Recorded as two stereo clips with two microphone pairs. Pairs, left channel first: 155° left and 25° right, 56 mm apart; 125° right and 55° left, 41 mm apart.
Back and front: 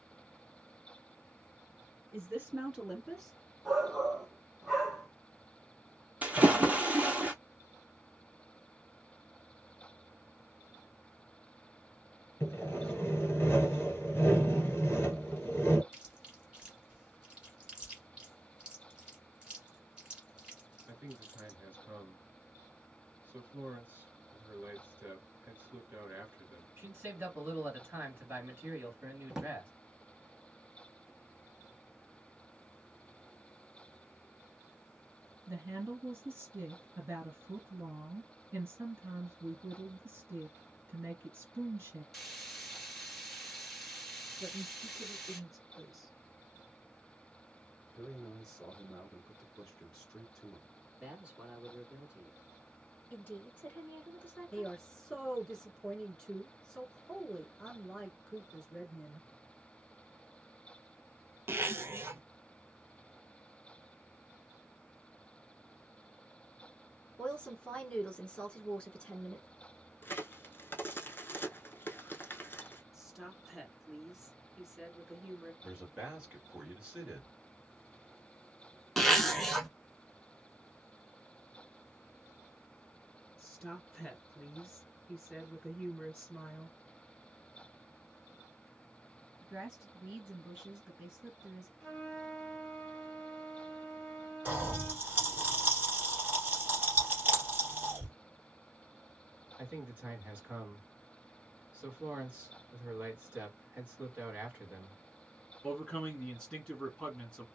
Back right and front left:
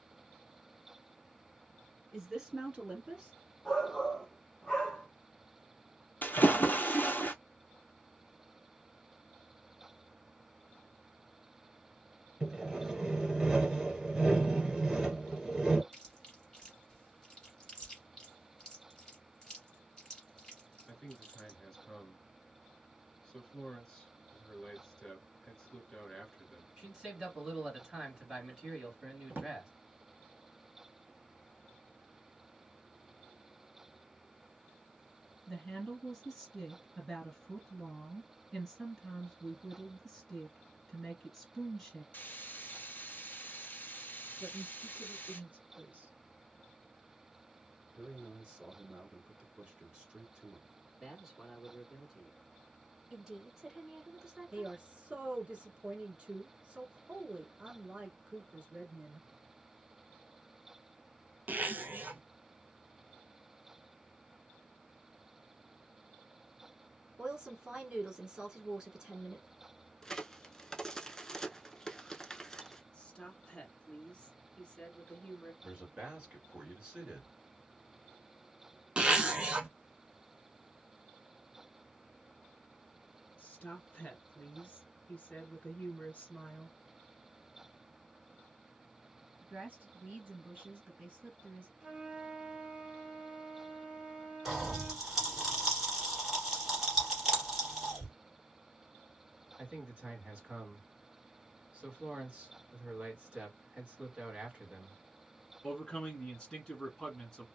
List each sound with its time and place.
2.1 s a woman speaking: 15° right, 1.4 m; by 3.3 s 85° left, 1.3 m
3.6 s a shout: 115° right, 1.1 m
6.2 s a splash: 90° right, 0.6 m
12.4 s sawing: 125° left, 1.4 m
15.9 s chewing: 80° right, 1.7 m
20.9 s a man speaking: 45° right, 1.4 m
26.8 s a man speaking: 10° right, 1.9 m
29.3 s a drawer: 55° left, 0.9 m
35.5 s a woman speaking: 30° right, 2.0 m
42.1 s frying: 120° right, 1.0 m
44.4 s a woman speaking: 65° left, 1.3 m
47.9 s a man speaking: 85° left, 1.2 m
51.0 s a man speaking: 5° right, 1.5 m
53.1 s a woman speaking: 125° left, 1.6 m
54.5 s a woman speaking: 95° left, 1.2 m
61.5 s a zipper: 25° left, 0.5 m
67.2 s a woman speaking: 110° left, 1.2 m
70.0 s a crack: 165° left, 0.5 m
72.9 s a woman speaking: 105° right, 1.2 m
75.6 s a man speaking: 35° left, 1.8 m
79.0 s a zipper: 80° left, 0.7 m
83.4 s a woman speaking: 140° right, 1.5 m
89.4 s a woman speaking: 50° left, 2 m
91.8 s a flute: 90° left, 1.3 m
94.5 s a pop: 15° right, 1.6 m
99.6 s a man speaking: 25° left, 1.6 m
105.6 s a man speaking: 160° right, 1.5 m